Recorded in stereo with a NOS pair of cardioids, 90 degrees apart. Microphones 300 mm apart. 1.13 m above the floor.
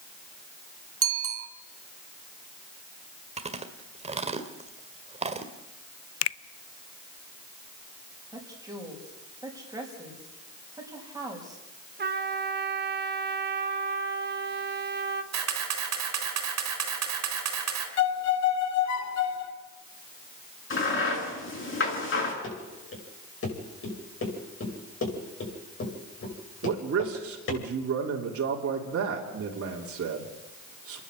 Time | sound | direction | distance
1.0 | a bicycle bell | 45° right | 2 m
3.4 | chewing | 20° right | 2 m
6.2 | a finger snap | 55° left | 0.6 m
8.3 | a woman speaking | 10° right | 6.5 m
12.0 | a trumpet | 35° right | 1.6 m
15.3 | a camera shutter | 60° right | 4 m
18.0 | a violin | 65° left | 1.9 m
20.7 | a crack | 40° left | 9 m
22.4 | running footsteps | 45° left | 9.5 m
26.6 | a man speaking | 50° right | 3.5 m